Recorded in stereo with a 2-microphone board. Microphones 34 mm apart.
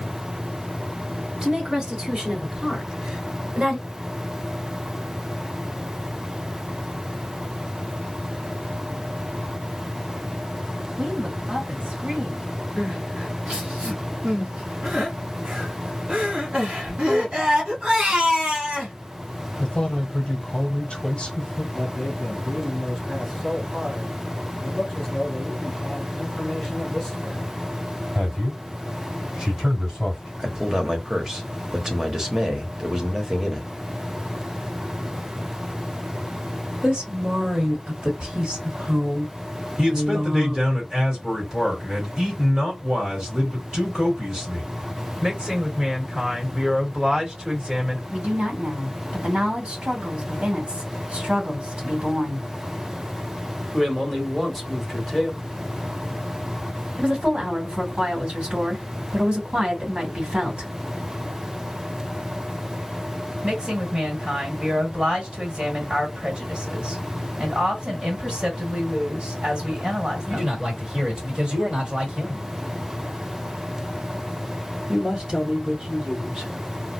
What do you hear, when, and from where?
1.4 s a woman speaking: 20° right (ahead or behind), 1.7 m; by 3.8 s 25° right (ahead or behind), 1.8 m
10.8 s a woman speaking: 40° right (ahead or behind), 1.6 m
12.8 s crying: 20° right (ahead or behind), 1.4 m
19.6 s a man speaking: 25° left (ahead or behind), 1.0 m
21.7 s a man speaking: 5° left (ahead or behind), 2 m
28.1 s a man speaking: 15° right (ahead or behind), 3 m
30.4 s a man speaking: 15° right (ahead or behind), 0.9 m
36.8 s a woman speaking: 35° right (ahead or behind), 1.5 m
39.8 s a man speaking: 10° right (ahead or behind), 2 m
45.2 s a woman speaking: 15° right (ahead or behind), 2 m
48.1 s a woman speaking: 30° right (ahead or behind), 1.9 m
53.7 s a man speaking: 5° right (ahead or behind), 1.4 m
57.0 s a woman speaking: 30° right (ahead or behind), 2 m
63.4 s a woman speaking: 30° right (ahead or behind), 1.7 m
70.3 s a man speaking: 30° right (ahead or behind), 1.5 m
74.9 s a man speaking: 20° right (ahead or behind), 2 m